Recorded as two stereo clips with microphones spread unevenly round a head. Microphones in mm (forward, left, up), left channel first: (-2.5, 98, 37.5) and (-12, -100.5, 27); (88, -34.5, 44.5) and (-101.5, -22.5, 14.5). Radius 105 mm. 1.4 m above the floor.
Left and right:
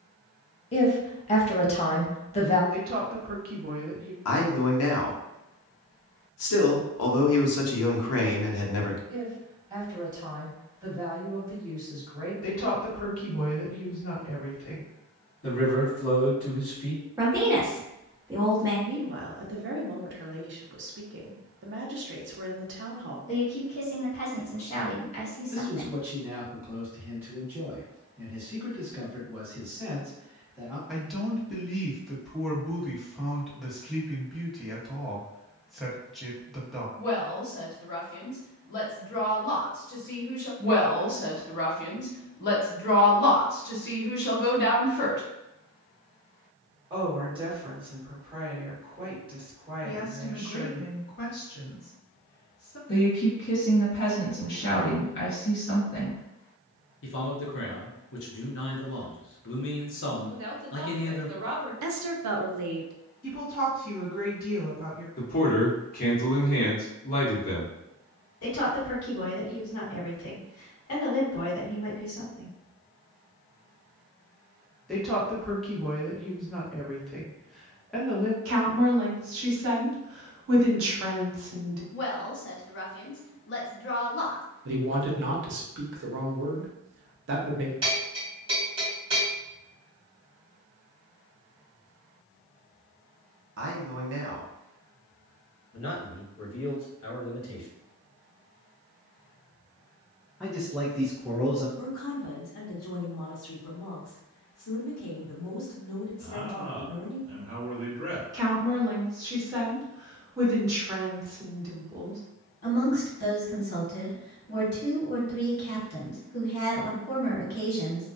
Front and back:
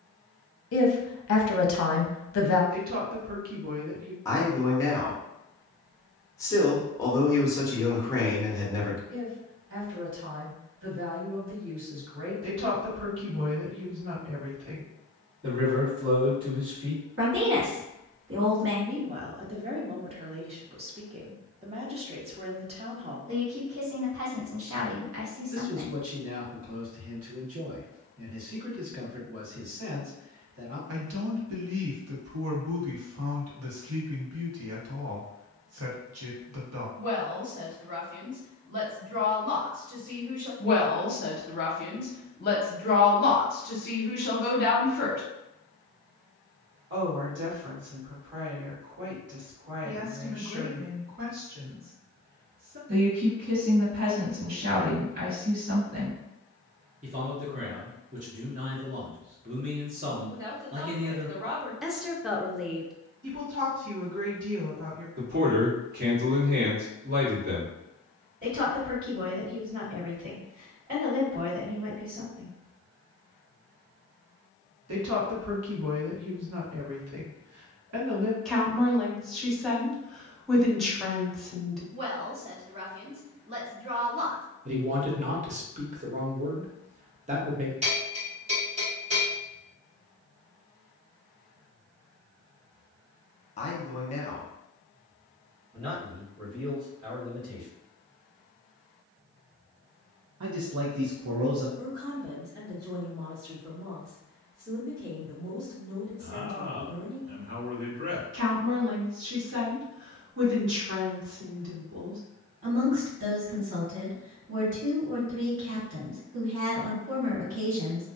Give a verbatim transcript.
If, after a time, the value... They taught the Perky boy that he... I am going now. Still, although he was such a young crane and had never... If, after a time, the value of the use is great... They taught the Perky boy that he was not everything. The river flowed to his feet. Rambinus! The old man... Meanwhile, at the very moment her ladyship was speaking, the magistrates were in the town hall. Though you keep kissing the peasants and shouting, I see something. This was what she now proposed to him to enjoy, and his secret discomfort was his sense that... I don't believe the poor booby found the Sleeping Beauty at all, said Jip the dog. Well, said the ruffians, let's draw lots to see who shall... Well, said the ruffians, let's draw lots to see who shall go down first. Oh, our deference and propriety are quite disquieting. He asked him a great many questions. Some... Though you keep kissing the peasants and shouting, I see something. He followed the crowd, which drew nigh the lodges, gloomy and sullen, without a like any other... The robber. Esther felt relieved. People talk to you a great deal about your... The porter, candle in hand, lighted them. They taught the Perky boy that he was not everything, and the limp boy that he might be something. They taught the Perky boy that he was not everything, and the limp... Count Merlings, she said, with entrancing... Well, said the ruffians, let's draw lots. But he wanted not to speak the wrong word. That would make... I am going now. Monotony revealed our limitation. I dislike these quarrels. For convents and adjoining monasteries for monks soon became the most noted center ah, of learning. And how were they dressed? Count Merlings, she said, with entrancing dimples. Amongst those consulted were two or three captains who had on former occasions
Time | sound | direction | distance
0.7 | a woman speaking | 25° left | 0.6 m
2.7 | a woman speaking | 135° right | 0.6 m
4.2 | a man speaking | 75° left | 0.7 m
9.1 | a woman speaking | 165° right | 1.4 m
12.4 | a woman speaking | 130° left | 1.4 m
15.4 | a man speaking | 120° left | 1.3 m
17.2 | a woman speaking | 170° right | 0.9 m
18.9 | a woman speaking | 125° right | 0.7 m
23.3 | a woman speaking | 145° left | 1.0 m
25.5 | a man speaking | 175° right | 1.3 m
30.9 | a man speaking | 175° left | 0.9 m
37.0 | a woman speaking | 130° left | 1.3 m
40.6 | a woman speaking | 45° left | 0.8 m
46.9 | a woman speaking | 160° right | 1.2 m
49.8 | a woman speaking | 130° left | 1.0 m
52.9 | a woman speaking | 125° left | 1.5 m
57.0 | a man speaking | 115° left | 0.8 m
60.3 | a woman speaking | 110° right | 0.9 m
61.8 | a woman speaking | 90° right | 0.5 m
63.2 | a woman speaking | 135° left | 1.4 m
65.2 | a man speaking | 135° left | 1.1 m
68.4 | a woman speaking | 125° left | 1.3 m
74.9 | a woman speaking | 175° left | 0.8 m
78.5 | a woman speaking | 95° right | 1.0 m
81.9 | a woman speaking | 120° left | 0.9 m
84.7 | a man speaking | 130° right | 0.8 m
87.8 | a bell | 140° right | 1.4 m
93.6 | a man speaking | 55° right | 0.7 m
95.7 | a man speaking | 105° left | 1.0 m
100.4 | a man speaking | 175° left | 0.5 m
101.8 | a woman speaking | 100° left | 0.8 m
106.2 | a man speaking | 150° right | 1.1 m
108.3 | a woman speaking | 165° right | 1.1 m
112.6 | a woman speaking | 125° left | 1.5 m